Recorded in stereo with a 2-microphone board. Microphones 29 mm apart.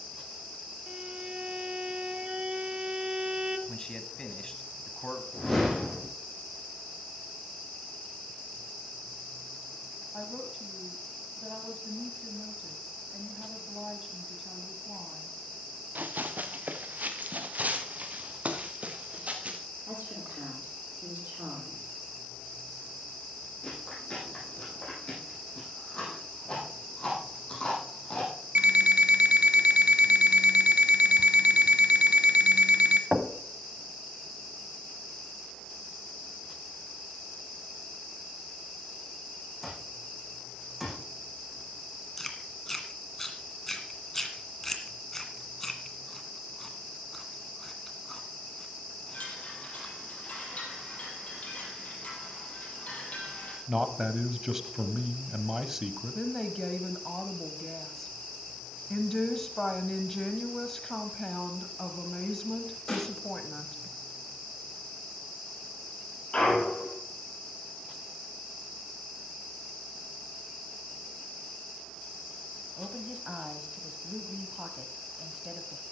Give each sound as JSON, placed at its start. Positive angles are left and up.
{"t": 0.9, "sound": "a violin", "side_deg": -30, "distance_m": 1.0}
{"t": 3.7, "sound": "a man speaking", "side_deg": 25, "distance_m": 1.3}
{"t": 5.3, "sound": "a whoosh", "side_deg": 5, "distance_m": 6.5}
{"t": 10.1, "sound": "a woman speaking", "side_deg": -10, "distance_m": 1.4}
{"t": 15.9, "sound": "running footsteps", "side_deg": -85, "distance_m": 1.4}
{"t": 19.9, "sound": "a woman speaking", "side_deg": -75, "distance_m": 7.0}
{"t": 23.6, "sound": "chewing", "side_deg": 30, "distance_m": 6.5}
{"t": 28.6, "sound": "an alarm clock", "side_deg": -60, "distance_m": 0.8}
{"t": 33.1, "sound": "knocking", "side_deg": -40, "distance_m": 1.0}
{"t": 39.6, "sound": "an alarm clock", "side_deg": 0, "distance_m": 6.0}
{"t": 42.2, "sound": "chewing", "side_deg": 10, "distance_m": 2.0}
{"t": 49.1, "sound": "a chime", "side_deg": 50, "distance_m": 6.0}
{"t": 53.7, "sound": "a man speaking", "side_deg": -15, "distance_m": 1.0}
{"t": 56.1, "sound": "a woman speaking", "side_deg": 10, "distance_m": 1.0}
{"t": 62.9, "sound": "a snare drum", "side_deg": 20, "distance_m": 8.0}
{"t": 66.3, "sound": "a clunk", "side_deg": 40, "distance_m": 5.5}
{"t": 72.8, "sound": "a woman speaking", "side_deg": -25, "distance_m": 1.0}